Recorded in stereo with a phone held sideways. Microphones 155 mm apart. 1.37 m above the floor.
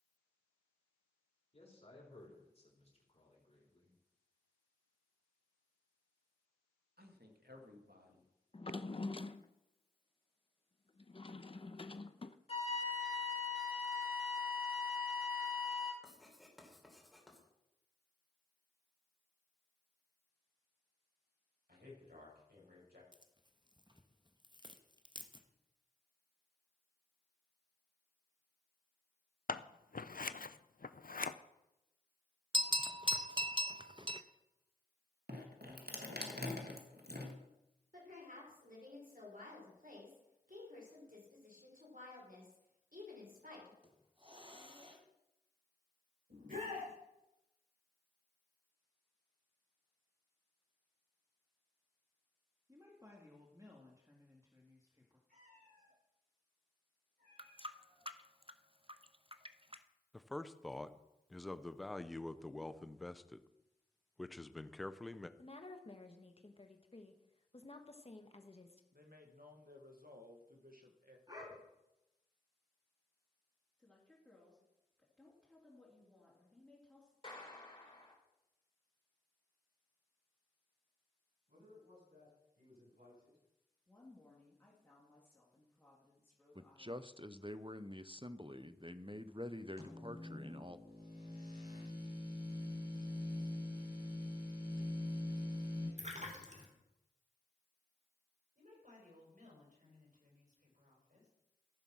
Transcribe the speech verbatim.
Yes, I have heard of it, said Mister Crawley gravely. I think everybody. I hate the dark, Avery objected. Wildness, even in spite. You might buy the old mill and turn it into a newspaper. The first thought is of the value of the wealth invested, which has been carefully met. The manner of marriage in eighteen thirty-three was not the same as it is. They made known their resolve to Bishop Edward. Select your girls, but don't tell them what you want, or they may tell... Whether it was that he was invited. One morning I found myself in Providence, Rhode Island. But just as they were in the assembly, they made ready their departure in all... You might buy the old mill and turn it into a newspaper office.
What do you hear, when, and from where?
1.5 s a man speaking: 40° left (ahead or behind), 3.5 m
7.0 s a man speaking: 85° right, 1.9 m
8.5 s a drawer: 35° left (ahead or behind), 0.6 m
12.5 s a flute: 40° left (ahead or behind), 2 m
16.0 s writing: centre (ahead or behind), 3 m
21.7 s a man speaking: 80° right, 6 m
23.1 s tearing paper: 30° right (ahead or behind), 1.1 m
29.5 s scissors: 65° left (ahead or behind), 0.5 m
32.5 s a bell: 30° right (ahead or behind), 0.6 m
35.3 s dripping: 80° right, 1.7 m
37.9 s a woman speaking: 60° right (ahead or behind), 5 m
43.8 s a hiss: 35° right (ahead or behind), 1.8 m
46.3 s a shout: 60° right (ahead or behind), 7.5 m
52.7 s a woman speaking: 20° right (ahead or behind), 1.9 m
55.3 s a cat meowing: 75° right (ahead or behind), 7.5 m
57.4 s a running tap: 35° right (ahead or behind), 0.6 m
60.1 s a man speaking: centre (ahead or behind), 0.6 m
65.4 s a woman speaking: 40° left (ahead or behind), 1.3 m
68.9 s a man speaking: 70° right (ahead or behind), 1.7 m
71.3 s a dog barking: 25° right (ahead or behind), 4 m
73.8 s a woman speaking: 10° left (ahead or behind), 3.5 m
77.2 s a clap: 35° left (ahead or behind), 4 m
81.5 s a man speaking: 85° right, 8.5 m
83.9 s a woman speaking: 15° left (ahead or behind), 2 m
86.5 s a man speaking: 30° right (ahead or behind), 0.6 m
89.8 s a microwave: 85° right, 5.5 m
96.0 s a splash: 45° right (ahead or behind), 2.5 m
98.5 s a woman speaking: 60° right (ahead or behind), 6 m